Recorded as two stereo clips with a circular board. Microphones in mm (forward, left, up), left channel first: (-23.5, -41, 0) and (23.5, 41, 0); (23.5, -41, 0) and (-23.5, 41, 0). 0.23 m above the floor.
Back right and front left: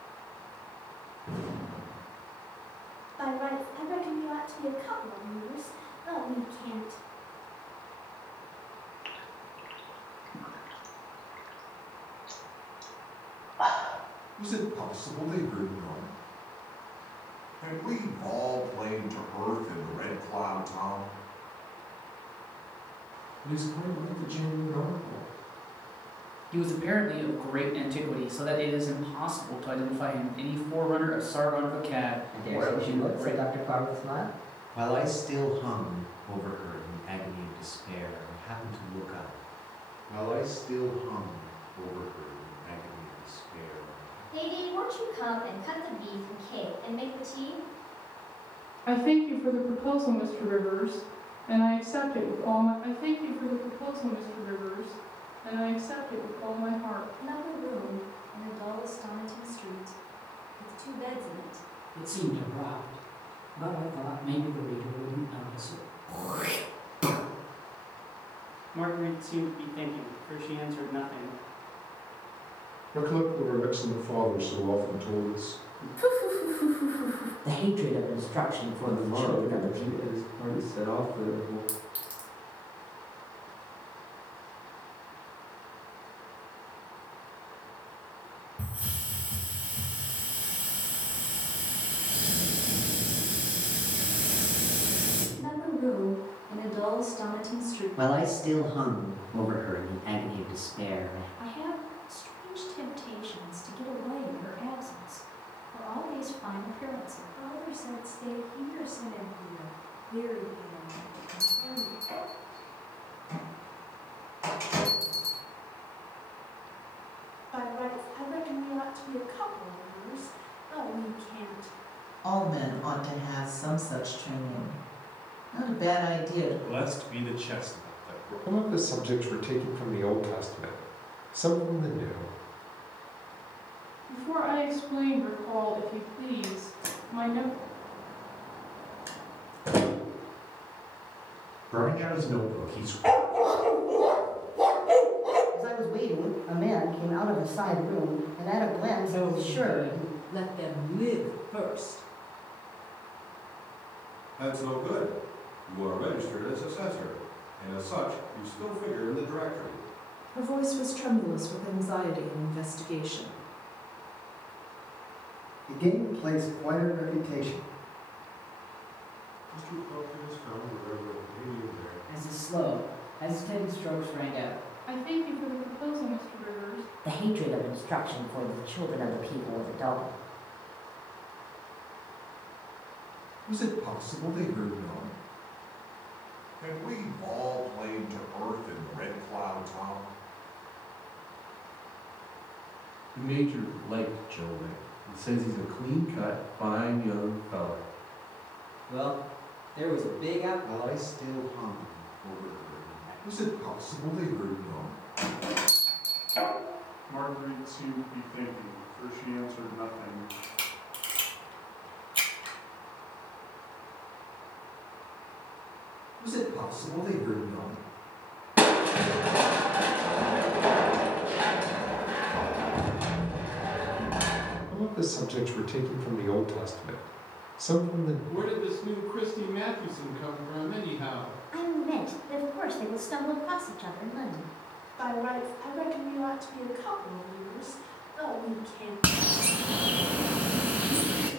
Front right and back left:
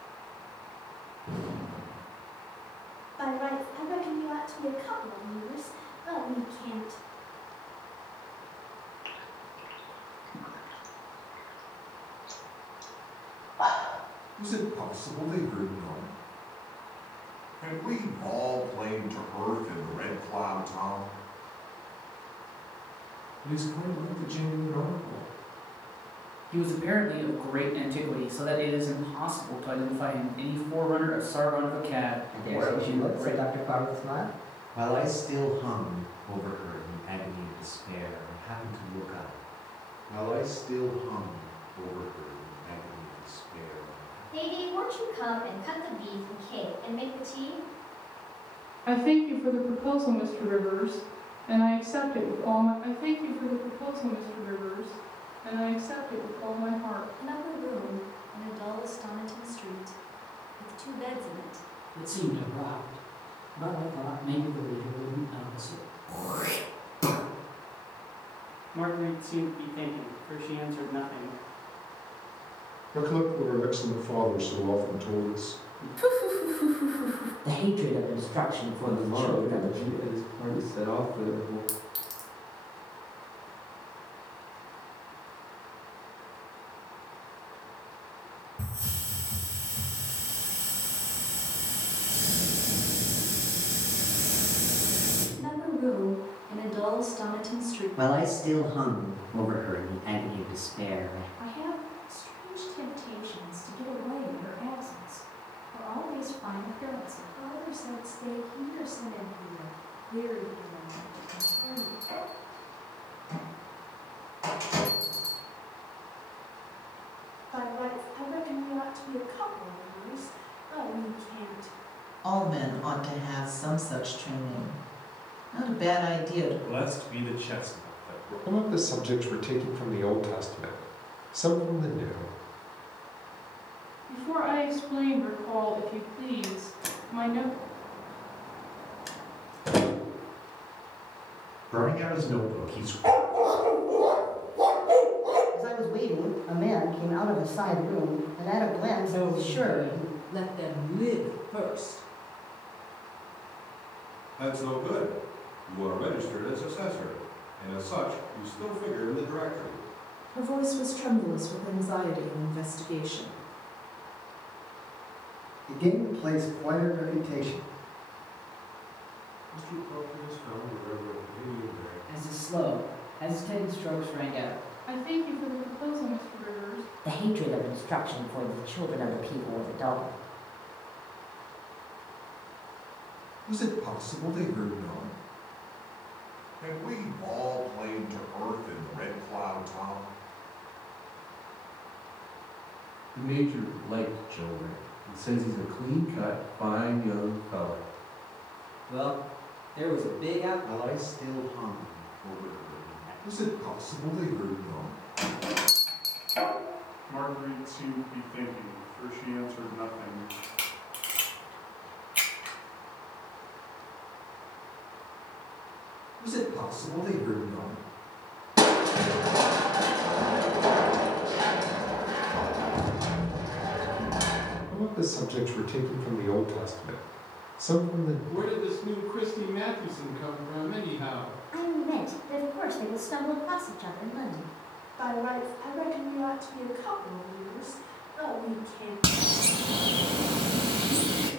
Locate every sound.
1.3 s an explosion: 120° left, 1.1 m
3.2 s a woman speaking: 10° left, 1.1 m
9.1 s a gasp: 45° right, 1.1 m
14.4 s a man speaking: 115° left, 1.0 m
17.6 s a man speaking: 115° right, 1.3 m
23.4 s a man speaking: 5° left, 2 m
26.5 s a man speaking: 130° left, 1.0 m
32.3 s a man speaking: 80° left, 1.7 m
34.8 s a man speaking: 150° left, 1.5 m
40.1 s a man speaking: 25° right, 1.8 m
44.3 s a woman speaking: 115° right, 1.7 m
48.9 s a woman speaking: 170° right, 1.2 m
52.8 s a woman speaking: 80° left, 1.6 m
57.2 s a woman speaking: 30° left, 1.2 m
62.0 s a man speaking: 30° right, 2 m
66.1 s throat clearing: 15° right, 0.9 m
68.7 s a man speaking: 15° right, 1.2 m
72.9 s a man speaking: 15° left, 1.4 m
76.0 s laughter: 150° right, 1.0 m
77.5 s a woman speaking: 105° left, 1.4 m
78.8 s a man speaking: 80° right, 1.8 m
81.7 s a clink: 25° left, 0.9 m
88.6 s a hiss: 115° left, 0.8 m
95.4 s a woman speaking: 145° right, 1.5 m
98.0 s a man speaking: 60° left, 2.0 m
101.4 s a woman speaking: 150° left, 1.7 m
107.4 s a woman speaking: 60° right, 1.8 m
110.9 s a bell: 100° left, 1.7 m
117.5 s a woman speaking: 115° left, 1.8 m
122.2 s a woman speaking: 140° right, 1.8 m
126.7 s a man speaking: 10° right, 1.1 m
128.5 s a man speaking: 50° left, 1.0 m
134.1 s a woman speaking: 15° left, 1.5 m
136.4 s a door slam: 35° left, 0.7 m
141.7 s a man speaking: 20° left, 1.9 m
143.0 s a dog barking: 140° left, 0.6 m
145.5 s a man speaking: straight ahead, 1.0 m
149.1 s a woman speaking: 50° right, 2.0 m
154.4 s a man speaking: 5° left, 2 m
160.3 s a woman speaking: 30° right, 2.5 m
165.7 s a man speaking: 175° right, 1.2 m
169.5 s a man speaking: 105° left, 1.9 m
172.1 s a man speaking: 130° right, 1.1 m
174.9 s a woman speaking: 100° left, 1.1 m
177.1 s a woman speaking: straight ahead, 1.1 m
183.5 s a man speaking: 10° left, 1.1 m
186.6 s a man speaking: 70° left, 1.2 m
193.2 s a man speaking: 90° left, 1.7 m
198.9 s a man speaking: 60° left, 1.3 m
200.6 s a man speaking: 55° left, 1.4 m
203.2 s a man speaking: 125° left, 1.4 m
205.2 s a bell: 150° right, 0.6 m
207.1 s a man speaking: 110° right, 1.8 m
210.3 s a camera shutter: 45° left, 1.2 m
216.2 s a man speaking: 5° left, 1.8 m
218.6 s crushing: 125° left, 0.6 m
224.7 s a man speaking: 35° right, 1.2 m
228.3 s a man speaking: 80° right, 1.4 m
231.5 s a woman speaking: 45° right, 1.1 m
235.0 s a woman speaking: 145° left, 1.3 m
239.0 s a bird: 130° left, 0.5 m